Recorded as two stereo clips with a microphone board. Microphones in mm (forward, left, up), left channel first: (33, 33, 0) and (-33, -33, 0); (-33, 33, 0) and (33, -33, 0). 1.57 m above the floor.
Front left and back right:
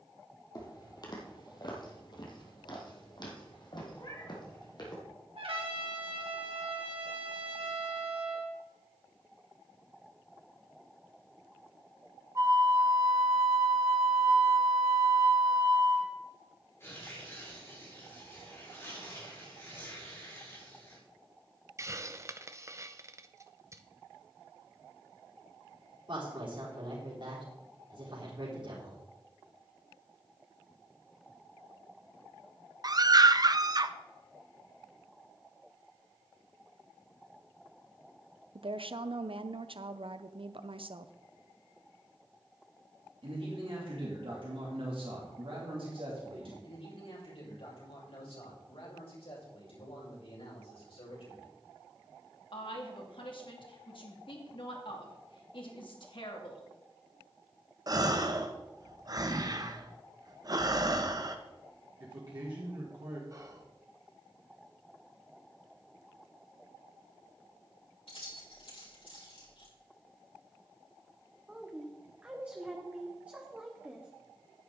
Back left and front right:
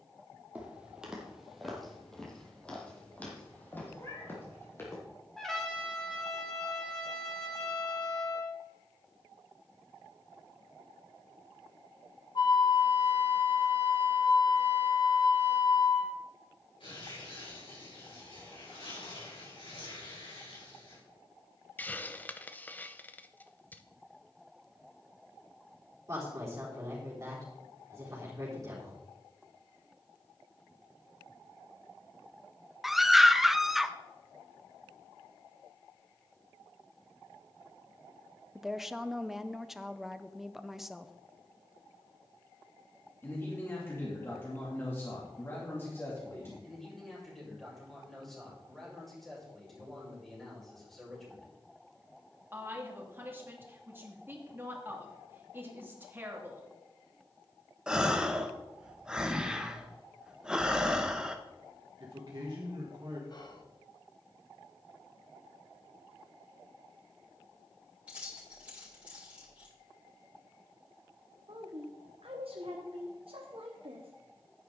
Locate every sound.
0.6 s footsteps: 25° left, 2 m; by 5.0 s 75° left, 3.5 m
4.0 s a cat meowing: 75° left, 6 m
5.4 s a trumpet: 140° right, 2 m
12.3 s a flute: 170° left, 2 m
16.8 s tearing paper: 110° left, 5.5 m
21.8 s a hiss: 165° right, 0.6 m
26.1 s a woman speaking: 100° right, 3.5 m
32.8 s a scream: 130° right, 0.6 m
38.5 s a woman speaking: 135° right, 0.7 m
43.2 s a man speaking: 160° right, 2.5 m
46.6 s a man speaking: 45° left, 5 m
52.5 s a woman speaking: 20° left, 2.5 m
57.9 s a gasp: 125° right, 0.9 m
62.0 s a man speaking: 95° right, 1.8 m
63.3 s whispering: 175° left, 1.6 m
68.1 s keys jangling: 30° left, 5 m
71.5 s a woman speaking: 60° right, 1.1 m